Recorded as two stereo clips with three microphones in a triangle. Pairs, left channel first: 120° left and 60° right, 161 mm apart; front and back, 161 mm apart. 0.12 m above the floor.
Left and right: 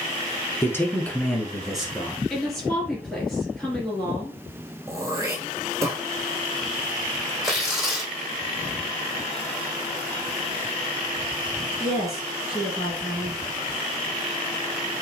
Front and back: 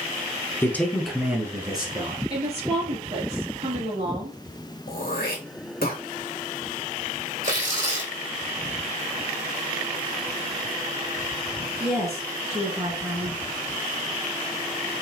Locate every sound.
0.6 s a man speaking: 60° left, 1.3 m; by 2.2 s 140° right, 1.6 m
2.3 s a woman speaking: 155° right, 2.5 m
4.9 s throat clearing: 10° left, 1.4 m
7.4 s tearing paper: 145° right, 2.5 m
11.8 s a woman speaking: 150° right, 1.6 m